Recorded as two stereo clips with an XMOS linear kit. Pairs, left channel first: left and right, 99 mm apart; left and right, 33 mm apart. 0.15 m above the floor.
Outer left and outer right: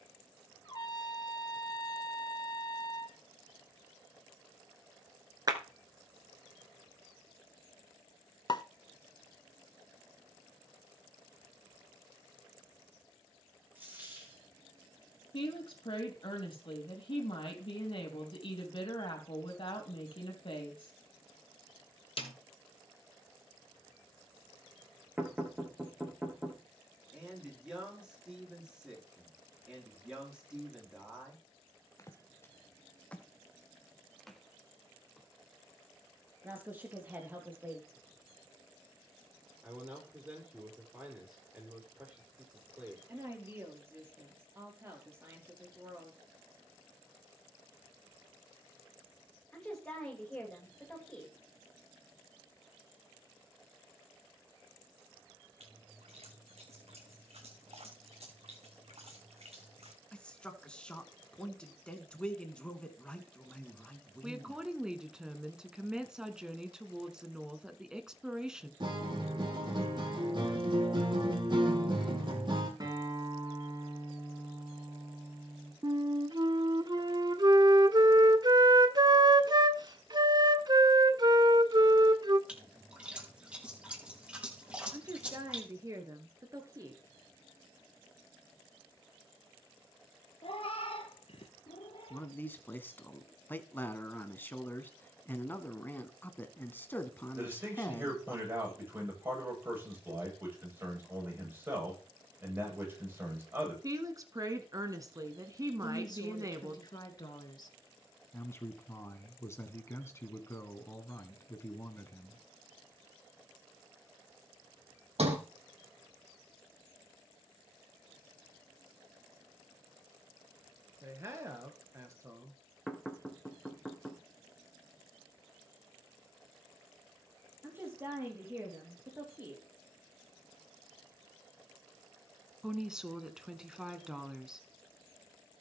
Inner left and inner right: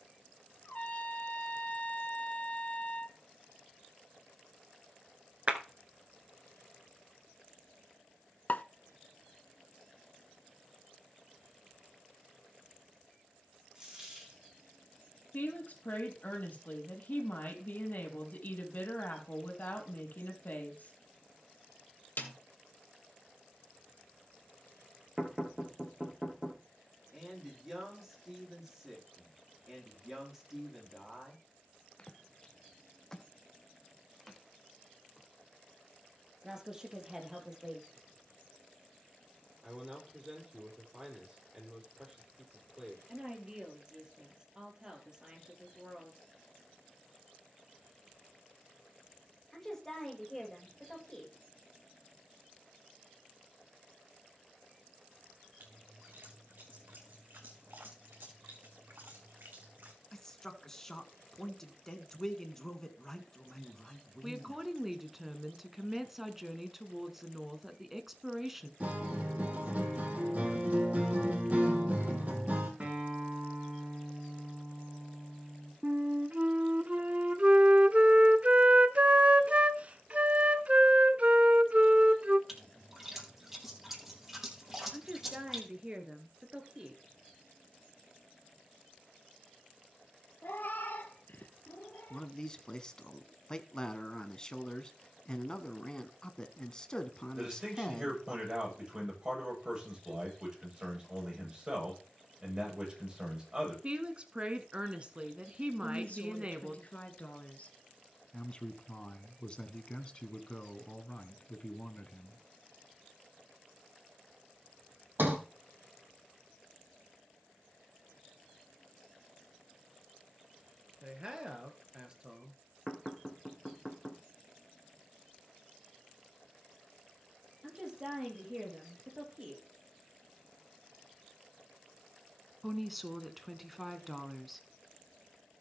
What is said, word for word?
Felix prayed earnestly that he might be enabled to eat a bitter apple without making a face. And did young Stephen sicken? And did young Stephen die? Roscoe shook his head helplessly. I will now present you with the finest and most precious piece of plate. An ideal existence, I'll tell the scientific world. I'm just dying to hear them, but they'll keep. I struck a sharp, pointed, dead twig and drove it right through my right wing. We accordingly determined to commence our journey towards the north at the expiration. I'm just dying to hear them, but they'll keep. One of these placed a light ladder on his shoulders, and another ran up it and stood upon his head. The distinction here pointed out between the part of a person's life which concerns only himself and that which concerns others. Felix prayed earnestly that he might be enabled. twenty-five dollars. Ham's reply was that he guessed he would go all right if he wanted him. They have? Asked Tom. I'm just dying to hear them, but they'll keep. Pony sold at twenty-five dollars.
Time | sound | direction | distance
0.7 | a trumpet | 40° left (ahead or behind) | 1.1 m
5.5 | a clap | 40° right (ahead or behind) | 1.6 m
8.5 | a pop | 45° left (ahead or behind) | 0.6 m
13.8 | a dropped coin | 20° right (ahead or behind) | 5.5 m
15.3 | a woman speaking | 55° left (ahead or behind) | 4 m
22.2 | a snare drum | 60° left (ahead or behind) | 1.8 m
25.2 | knocking | 15° right (ahead or behind) | 3 m
27.1 | a man speaking | 10° right (ahead or behind) | 6.5 m
32.0 | footsteps | 30° left (ahead or behind) | 1.4 m
36.4 | a woman speaking | 20° right (ahead or behind) | 4 m
39.6 | a man speaking | 15° right (ahead or behind) | 5 m
43.1 | a woman speaking | 25° right (ahead or behind) | 4 m
49.5 | a woman speaking | 5° left (ahead or behind) | 8.5 m
55.6 | a splash | 70° right (ahead or behind) | 2.5 m
60.1 | a man speaking | 10° left (ahead or behind) | 1.9 m
64.2 | a woman speaking | 5° right (ahead or behind) | 1.3 m
68.8 | a guitar | 45° right (ahead or behind) | 2.5 m
72.8 | a guitar | 40° right (ahead or behind) | 7.5 m
75.8 | a flute | 40° right (ahead or behind) | 0.6 m
82.5 | a splash | 10° right (ahead or behind) | 4.5 m
84.9 | a woman speaking | 35° right (ahead or behind) | 2 m
90.4 | a cat meowing | 65° left (ahead or behind) | 1.5 m
92.1 | a man speaking | 20° left (ahead or behind) | 1.1 m
97.3 | a man speaking | 20° right (ahead or behind) | 9.5 m
103.8 | a woman speaking | 35° right (ahead or behind) | 1.3 m
105.8 | a woman speaking | 40° left (ahead or behind) | 2.5 m
108.3 | a man speaking | 25° left (ahead or behind) | 1.5 m
115.2 | a sliding door | 80° right | 3 m
121.0 | a man speaking | 30° right (ahead or behind) | 2.5 m
122.9 | knocking | 5° left (ahead or behind) | 1.4 m
127.6 | a woman speaking | 20° right (ahead or behind) | 4 m
132.6 | a woman speaking | 5° right (ahead or behind) | 1.3 m